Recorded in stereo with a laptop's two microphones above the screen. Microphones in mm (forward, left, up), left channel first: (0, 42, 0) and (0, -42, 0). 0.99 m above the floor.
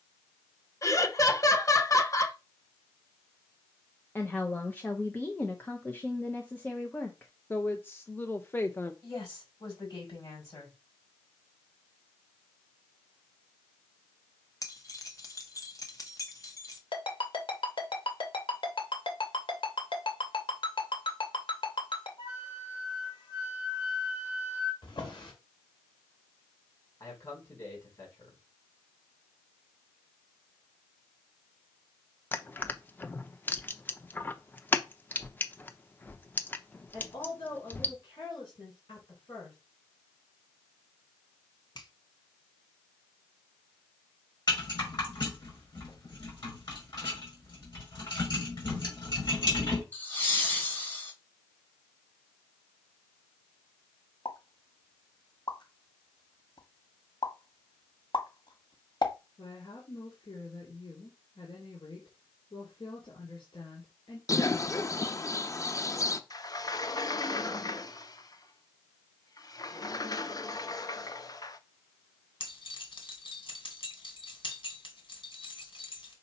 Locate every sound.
0.8 s laughter: 35° left (ahead or behind), 1.1 m
4.2 s a woman speaking: 20° left (ahead or behind), 0.8 m
7.5 s a woman speaking: 20° left (ahead or behind), 0.7 m
9.0 s a woman speaking: 45° left (ahead or behind), 5 m
14.6 s keys jangling: 40° left (ahead or behind), 1.2 m
16.9 s a ringtone: 75° left (ahead or behind), 2 m
22.2 s a flute: 55° left (ahead or behind), 2.5 m
24.8 s a drawer: 60° left (ahead or behind), 3.5 m
27.0 s a man speaking: 35° left (ahead or behind), 3.5 m
32.3 s crushing: 20° left (ahead or behind), 0.7 m
36.9 s a woman speaking: 65° left (ahead or behind), 4 m
41.8 s a finger snap: 50° left (ahead or behind), 1.4 m
44.5 s a rattle: 50° left (ahead or behind), 6 m
49.9 s laughter: 25° left (ahead or behind), 2.5 m
54.2 s a pop: 60° left (ahead or behind), 1.4 m
59.4 s a woman speaking: 70° left (ahead or behind), 3.5 m
64.3 s a bird: 40° left (ahead or behind), 0.9 m
66.3 s a sliding door: 45° left (ahead or behind), 0.6 m
72.4 s keys jangling: 75° left (ahead or behind), 2.5 m